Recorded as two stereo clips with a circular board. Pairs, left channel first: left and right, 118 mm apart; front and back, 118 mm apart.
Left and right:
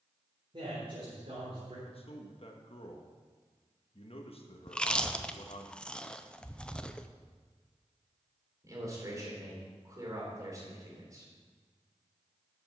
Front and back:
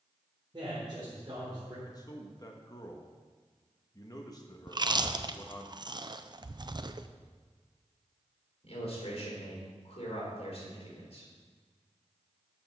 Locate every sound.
0.5 s a man speaking: 130° right, 4 m; by 1.8 s 120° right, 4 m
1.9 s a man speaking: 55° left, 1.1 m
4.7 s chewing: 170° left, 0.5 m
8.6 s a man speaking: 30° right, 4 m